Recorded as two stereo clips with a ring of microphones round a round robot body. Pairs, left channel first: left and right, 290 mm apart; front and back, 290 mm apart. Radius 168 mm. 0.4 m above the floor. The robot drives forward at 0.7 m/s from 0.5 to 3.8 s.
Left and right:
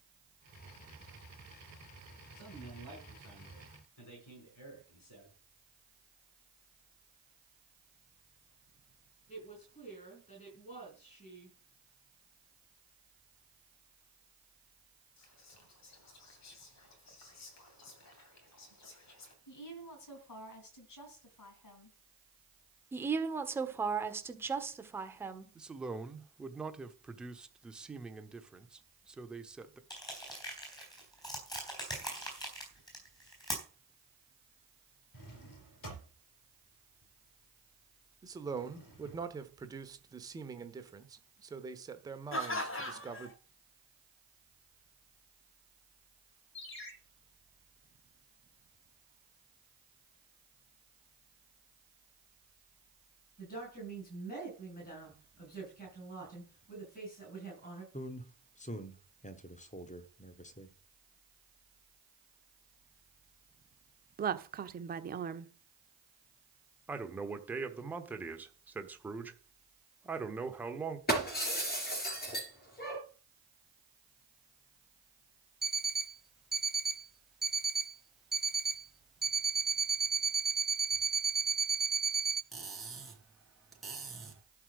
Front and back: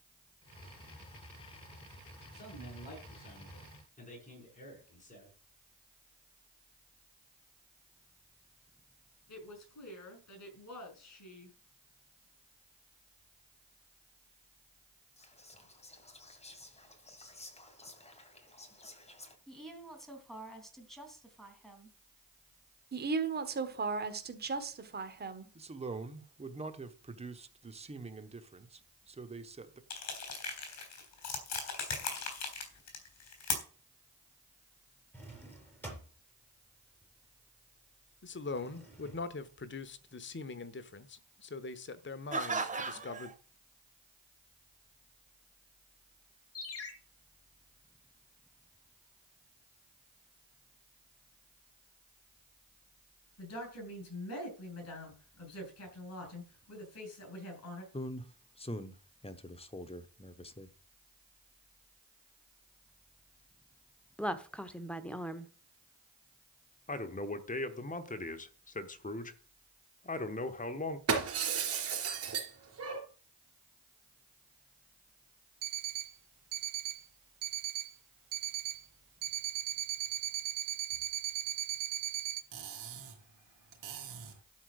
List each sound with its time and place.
2.3 s a man speaking: 55° left, 6.5 m; by 5.4 s 60° left, 6 m
9.3 s a woman speaking: 20° left, 5.5 m
15.2 s whispering: 65° left, 2.5 m
19.5 s a woman speaking: 90° left, 3.5 m
22.9 s a woman speaking: 165° right, 1.5 m
25.6 s a man speaking: 175° right, 1.2 m
29.9 s crushing: 15° left, 3.5 m
35.1 s a drawer: 85° left, 4 m
38.2 s a man speaking: 20° right, 1.0 m
42.3 s laughter: 120° left, 2 m
46.5 s a ringtone: 35° left, 3 m
53.4 s a woman speaking: 30° left, 6 m
57.9 s a man speaking: 50° left, 1.1 m
64.2 s a woman speaking: 85° right, 0.9 m
66.9 s a man speaking: 10° right, 1.1 m
71.1 s breaking glass: 145° left, 3 m
75.6 s an alarm clock: straight behind, 1.1 m
82.5 s cutlery clinking: straight behind, 3.5 m